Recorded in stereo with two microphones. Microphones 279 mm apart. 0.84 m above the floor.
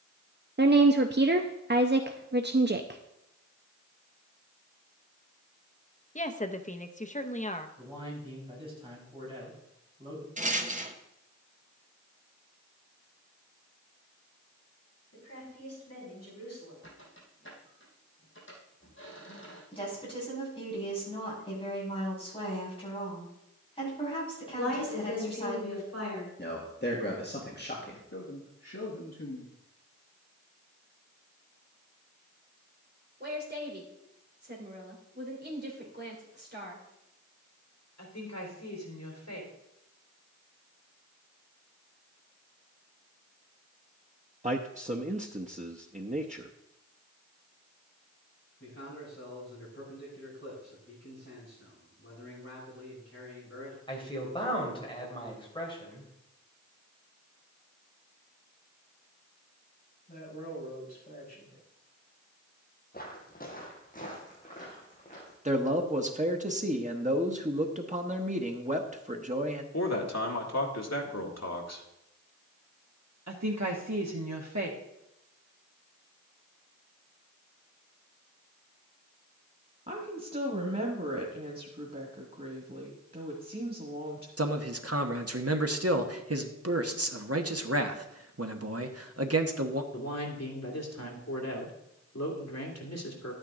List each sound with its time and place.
0.6 s a woman speaking: 40° right (ahead or behind), 0.6 m
6.2 s a woman speaking: 25° left (ahead or behind), 0.7 m
7.8 s a man speaking: 20° right (ahead or behind), 6.5 m
10.4 s a rattle: 25° right (ahead or behind), 0.9 m
15.1 s a woman speaking: 55° left (ahead or behind), 6 m
16.8 s a squeak: 45° left (ahead or behind), 3.5 m
19.7 s a woman speaking: 20° left (ahead or behind), 5.5 m
24.6 s a woman speaking: 65° left (ahead or behind), 4.5 m
26.4 s a man speaking: 35° left (ahead or behind), 1.6 m
28.1 s a man speaking: 60° left (ahead or behind), 1.6 m
33.2 s a woman speaking: 35° right (ahead or behind), 3 m
38.0 s a woman speaking: 70° left (ahead or behind), 3.5 m
44.4 s a man speaking: 25° right (ahead or behind), 0.7 m
48.6 s a man speaking: 40° left (ahead or behind), 5.5 m
53.9 s a man speaking: 20° left (ahead or behind), 3 m
60.1 s a man speaking: 35° left (ahead or behind), 6 m
62.9 s footsteps: 35° left (ahead or behind), 1.9 m; by 65.3 s 25° left (ahead or behind), 4 m
65.5 s a man speaking: 25° right (ahead or behind), 1.0 m
69.7 s a man speaking: 65° left (ahead or behind), 1.8 m
73.3 s a woman speaking: 70° right (ahead or behind), 1.1 m
79.9 s a woman speaking: 30° right (ahead or behind), 1.6 m
84.4 s a man speaking: 55° right (ahead or behind), 1.1 m
89.9 s a man speaking: 65° left (ahead or behind), 2.5 m